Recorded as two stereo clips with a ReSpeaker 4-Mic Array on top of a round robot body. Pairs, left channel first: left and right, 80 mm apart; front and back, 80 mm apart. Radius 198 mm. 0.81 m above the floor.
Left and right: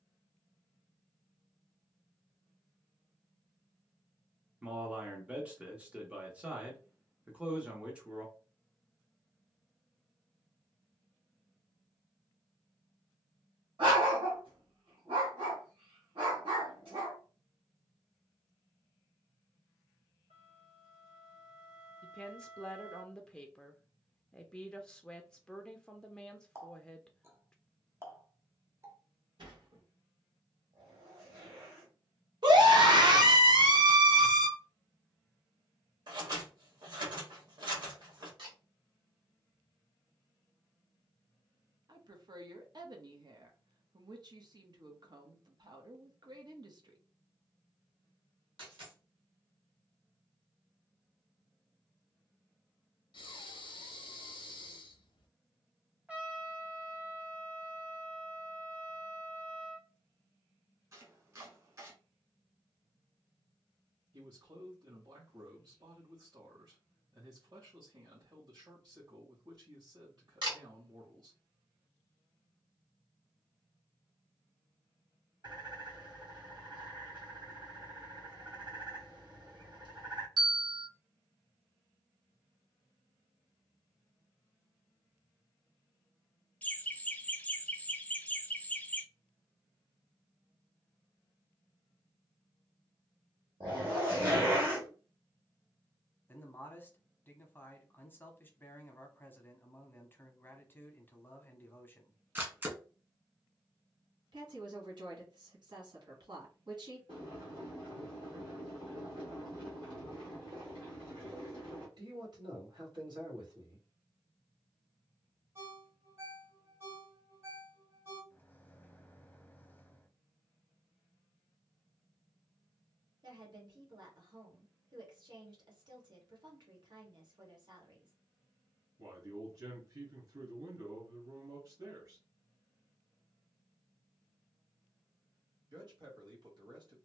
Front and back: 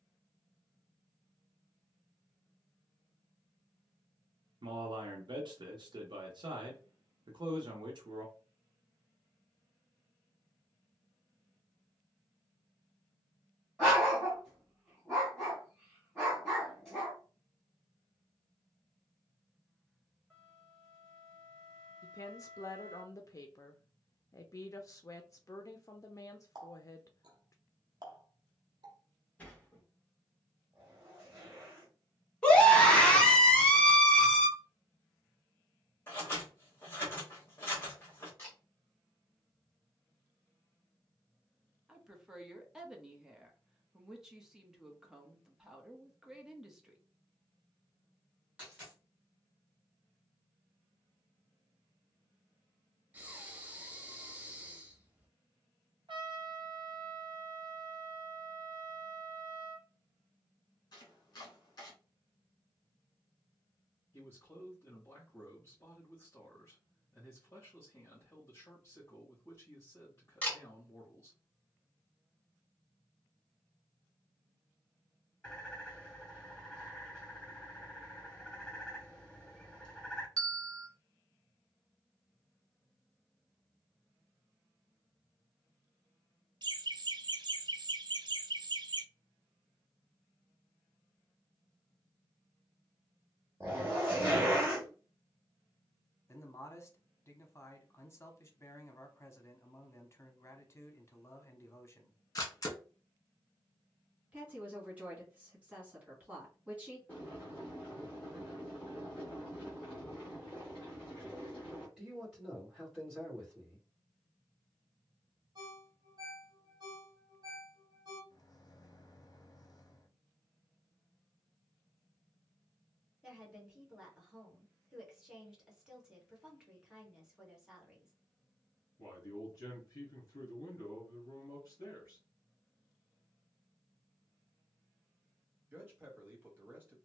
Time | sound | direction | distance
4.6 | a man speaking | 165° right | 0.8 m
13.8 | a dog barking | 85° right | 2 m
20.3 | a flute | 80° right | 1.7 m
22.0 | a woman speaking | 15° left | 0.6 m
26.6 | a running tap | 150° right | 0.9 m
29.4 | a sliding door | 70° right | 1.2 m
30.7 | a zipper | 105° right | 1.5 m
32.4 | a scream | 75° right | 1.5 m
36.1 | scissors | 60° right | 1.5 m
38.4 | a camera shutter | 65° right | 0.8 m
41.9 | a woman speaking | 100° right | 1.1 m
48.6 | a dropped coin | 105° right | 1.4 m
53.1 | breathing | 110° left | 0.6 m
56.1 | a trumpet | 165° right | 0.9 m
60.9 | chopping | 40° right | 1.3 m
64.1 | a man speaking | 60° right | 1.5 m
70.4 | a camera shutter | 70° right | 1.8 m
75.4 | a bird | 80° right | 2 m
80.4 | a bell | 80° right | 1.9 m
86.6 | laughter | 160° left | 0.7 m
93.6 | a zipper | 120° right | 0.6 m
96.3 | a man speaking | 35° left | 0.9 m
102.3 | a camera shutter | 30° right | 1.3 m
104.3 | a woman speaking | 110° right | 1.7 m
107.1 | boiling | 70° right | 0.6 m
112.0 | a man speaking | 90° right | 1.8 m
115.5 | a ringtone | 145° right | 1.1 m
118.3 | a microwave | 25° left | 0.7 m
123.2 | a woman speaking | 100° right | 1.6 m
129.0 | a man speaking | 50° right | 2.0 m
135.7 | a man speaking | 115° right | 1.4 m